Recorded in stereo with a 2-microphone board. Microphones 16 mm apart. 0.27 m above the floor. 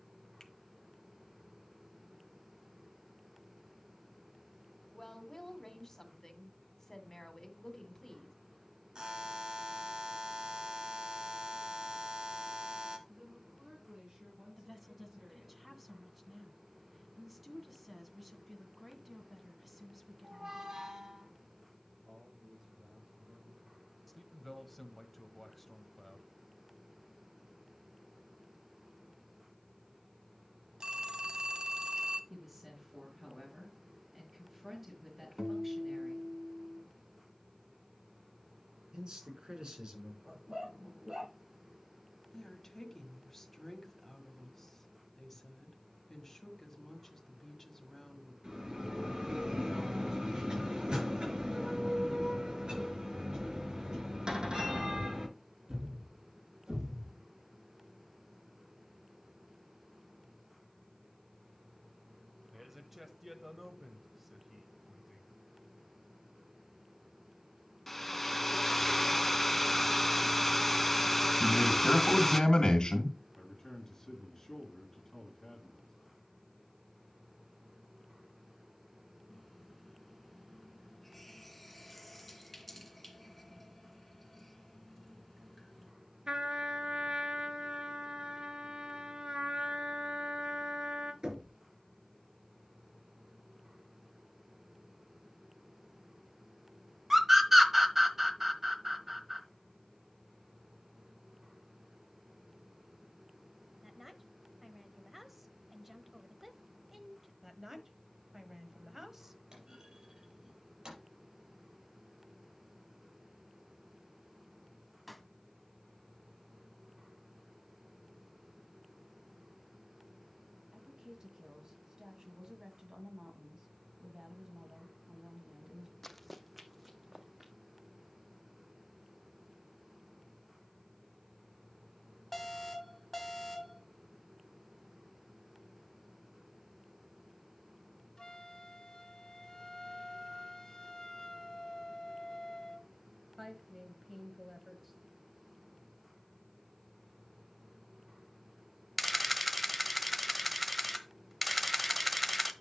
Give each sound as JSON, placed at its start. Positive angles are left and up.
{"t": 0.4, "sound": "a finger snap", "side_deg": 30, "distance_m": 1.2}
{"t": 4.9, "sound": "a woman speaking", "side_deg": 20, "distance_m": 2.5}
{"t": 8.9, "sound": "a buzzer", "side_deg": -65, "distance_m": 1.6}
{"t": 13.1, "sound": "a woman speaking", "side_deg": -60, "distance_m": 3.5}
{"t": 14.6, "sound": "a woman speaking", "side_deg": -10, "distance_m": 1.9}
{"t": 20.2, "sound": "a squeak", "side_deg": -45, "distance_m": 1.4}
{"t": 22.1, "sound": "a man speaking", "side_deg": -65, "distance_m": 5.0}
{"t": 24.1, "sound": "a man speaking", "side_deg": 0, "distance_m": 1.2}
{"t": 30.8, "sound": "a phone ringing", "side_deg": -55, "distance_m": 1.0}
{"t": 32.3, "sound": "a woman speaking", "side_deg": -20, "distance_m": 4.5}
{"t": 35.4, "sound": "a guitar", "side_deg": -30, "distance_m": 2.5}
{"t": 38.9, "sound": "a man speaking", "side_deg": -70, "distance_m": 3.5}
{"t": 40.2, "sound": "a dog barking", "side_deg": -70, "distance_m": 4.0}
{"t": 42.3, "sound": "a woman speaking", "side_deg": 15, "distance_m": 1.7}
{"t": 48.4, "sound": "a bell", "side_deg": -75, "distance_m": 5.0}
{"t": 54.3, "sound": "a cupboard door", "side_deg": -70, "distance_m": 3.5}
{"t": 55.7, "sound": "a thud", "side_deg": -60, "distance_m": 4.0}
{"t": 62.5, "sound": "a man speaking", "side_deg": -20, "distance_m": 1.2}
{"t": 67.9, "sound": "a hair dryer", "side_deg": 15, "distance_m": 1.0}
{"t": 71.4, "sound": "a man speaking", "side_deg": 55, "distance_m": 2.5}
{"t": 73.4, "sound": "a man speaking", "side_deg": 10, "distance_m": 2.0}
{"t": 79.3, "sound": "a running tap", "side_deg": 0, "distance_m": 2.0}
{"t": 86.3, "sound": "a trumpet", "side_deg": -65, "distance_m": 0.9}
{"t": 91.2, "sound": "knocking", "side_deg": -70, "distance_m": 3.5}
{"t": 97.1, "sound": "a scream", "side_deg": -20, "distance_m": 1.4}
{"t": 103.8, "sound": "a woman speaking", "side_deg": -20, "distance_m": 1.1}
{"t": 107.4, "sound": "a woman speaking", "side_deg": -25, "distance_m": 1.4}
{"t": 109.5, "sound": "a clunk", "side_deg": -50, "distance_m": 5.0}
{"t": 115.1, "sound": "a pop", "side_deg": -5, "distance_m": 0.6}
{"t": 120.7, "sound": "a woman speaking", "side_deg": -50, "distance_m": 1.7}
{"t": 126.0, "sound": "running footsteps", "side_deg": 20, "distance_m": 0.7}
{"t": 132.3, "sound": "an alarm", "side_deg": 10, "distance_m": 2.0}
{"t": 138.2, "sound": "a flute", "side_deg": 40, "distance_m": 0.6}
{"t": 143.4, "sound": "a woman speaking", "side_deg": -10, "distance_m": 1.2}
{"t": 149.0, "sound": "a camera shutter", "side_deg": -5, "distance_m": 1.0}